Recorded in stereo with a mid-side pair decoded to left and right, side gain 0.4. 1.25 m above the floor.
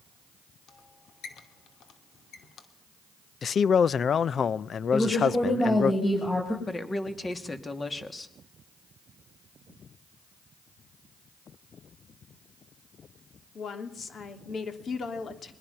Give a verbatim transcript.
To see Rose in her own home and Rose's husband and Ro- but it really tasted delicious. Once I made a futile attempt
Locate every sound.
0.7 s a squeak: 65° left, 2.5 m
3.4 s a man speaking: 55° left, 0.6 m
4.9 s a woman speaking: 35° left, 8 m
6.7 s a woman speaking: 30° left, 3 m
13.6 s a woman speaking: 55° left, 2.5 m